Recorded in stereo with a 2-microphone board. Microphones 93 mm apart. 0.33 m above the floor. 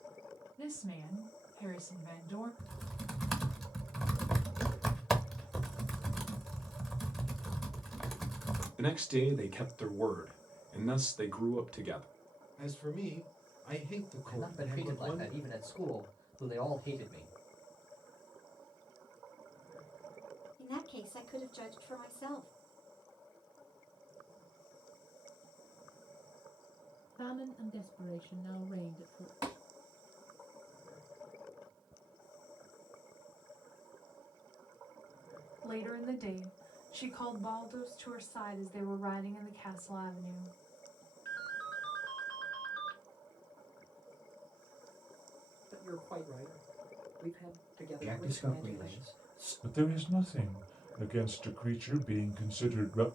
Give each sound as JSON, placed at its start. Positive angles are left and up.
{"t": 0.6, "sound": "a woman speaking", "side_deg": 30, "distance_m": 2.0}
{"t": 2.6, "sound": "typing on a keyboard", "side_deg": 0, "distance_m": 0.8}
{"t": 8.8, "sound": "a man speaking", "side_deg": -10, "distance_m": 0.9}
{"t": 12.6, "sound": "a man speaking", "side_deg": 10, "distance_m": 1.2}
{"t": 14.3, "sound": "a man speaking", "side_deg": 35, "distance_m": 2.5}
{"t": 20.6, "sound": "a woman speaking", "side_deg": 55, "distance_m": 2.0}
{"t": 27.2, "sound": "a woman speaking", "side_deg": 50, "distance_m": 1.8}
{"t": 29.4, "sound": "tapping", "side_deg": -45, "distance_m": 1.7}
{"t": 35.6, "sound": "a woman speaking", "side_deg": 35, "distance_m": 2.0}
{"t": 41.2, "sound": "a ringtone", "side_deg": 25, "distance_m": 1.8}
{"t": 45.7, "sound": "a man speaking", "side_deg": -20, "distance_m": 1.2}
{"t": 48.0, "sound": "a man speaking", "side_deg": -20, "distance_m": 1.2}
{"t": 49.6, "sound": "a man speaking", "side_deg": 5, "distance_m": 0.9}